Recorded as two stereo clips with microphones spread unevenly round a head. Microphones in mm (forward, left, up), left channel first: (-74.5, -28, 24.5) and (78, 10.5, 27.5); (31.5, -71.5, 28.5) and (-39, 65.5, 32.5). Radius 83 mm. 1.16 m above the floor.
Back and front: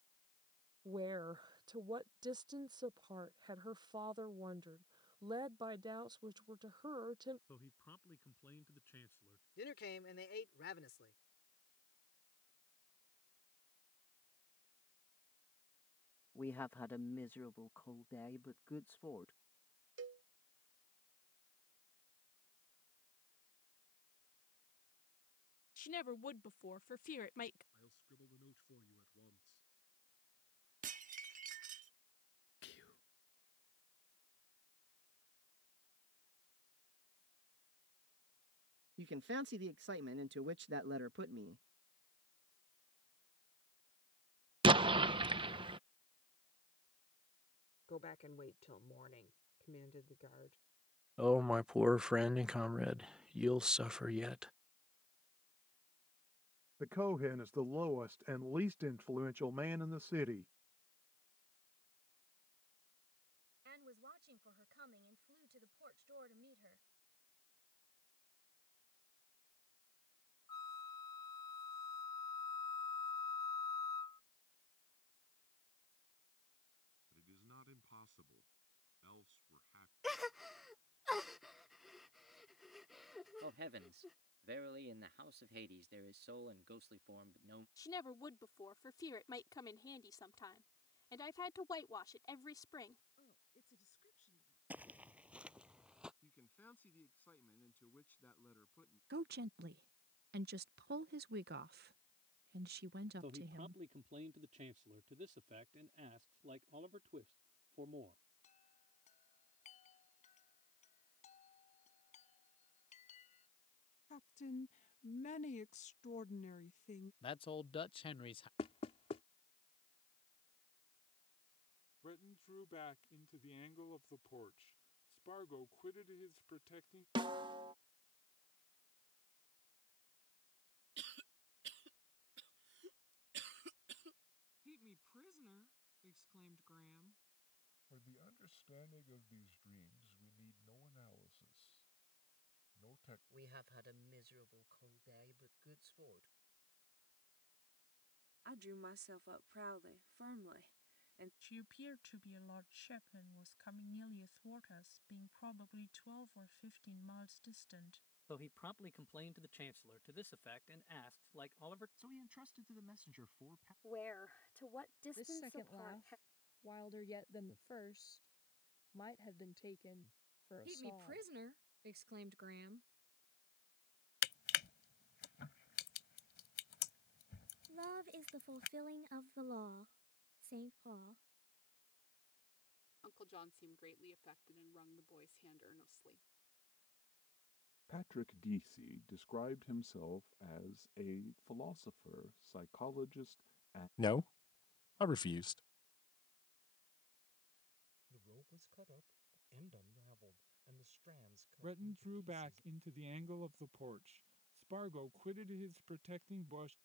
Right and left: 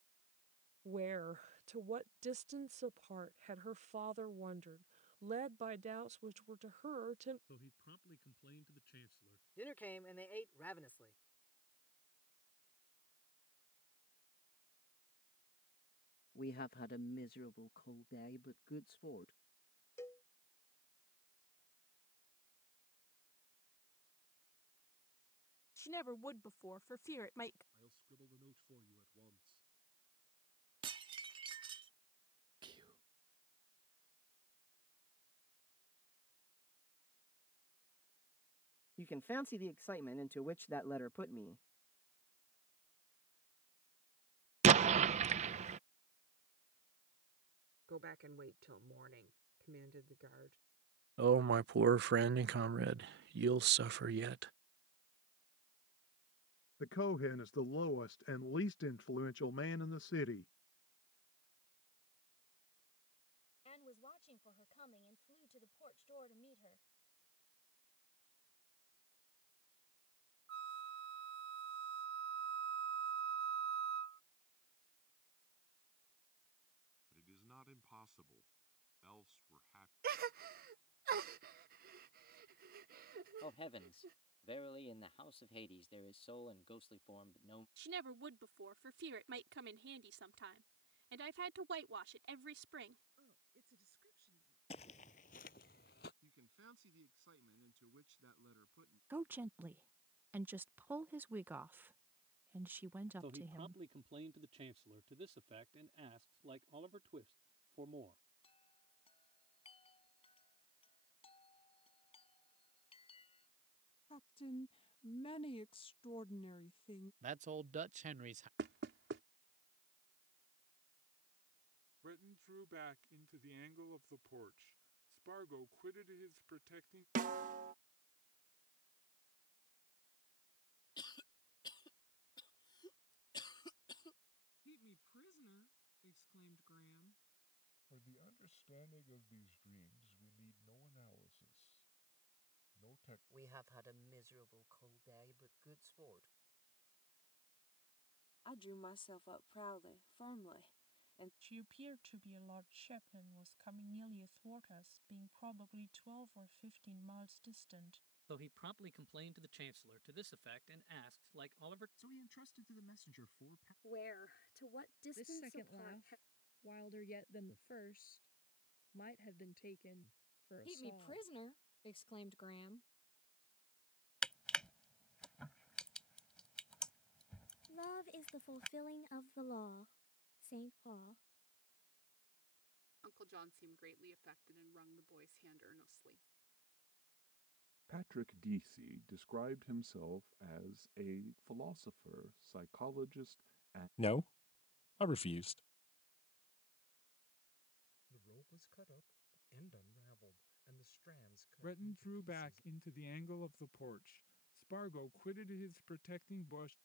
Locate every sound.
0.8 s a woman speaking: 75° left
7.5 s a man speaking: 90° right
9.6 s a man speaking: 145° right
16.4 s a man speaking: 90° right
20.0 s a cowbell: 10° left
25.8 s a woman speaking: 135° right
27.7 s a man speaking: 175° left
30.8 s dishes clattering: 55° left
32.6 s whispering: straight behind
39.0 s a man speaking: 15° left
44.6 s an explosion: 70° left
47.9 s a woman speaking: 140° left
51.2 s a man speaking: 100° left
56.8 s a man speaking: 65° right
63.6 s a woman speaking: 10° right
70.5 s a flute: 125° left
77.1 s a man speaking: 30° left
80.0 s a gasp: 100° left
83.4 s a man speaking: 10° right
87.8 s a woman speaking: 125° left
93.2 s a woman speaking: 145° left
94.7 s footsteps: 55° right; by 96.1 s 70° right
96.2 s a man speaking: 115° left
99.1 s a woman speaking: 40° left
103.2 s a man speaking: 65° left
108.4 s a chime: 120° right
114.1 s a woman speaking: 120° right
117.2 s a man speaking: 145° left
118.6 s knocking: 135° left
122.0 s a man speaking: 135° left
127.2 s a snare drum: 75° left
131.0 s a cough: straight ahead
134.7 s a woman speaking: 75° right
137.9 s a man speaking: 115° right
143.3 s a man speaking: 45° left
148.4 s a woman speaking: 5° right
151.4 s a woman speaking: 170° left
158.3 s a man speaking: 115° left
162.0 s a man speaking: 70° right
163.8 s a woman speaking: 85° right
165.2 s a woman speaking: 100° right
170.7 s a woman speaking: 5° right
174.2 s crushing: 150° right
177.7 s a woman speaking: 20° right
183.0 s a woman speaking: 135° left
187.9 s a man speaking: 145° left
194.0 s a man speaking: 110° right
198.1 s a man speaking: 35° right
201.6 s a man speaking: 35° right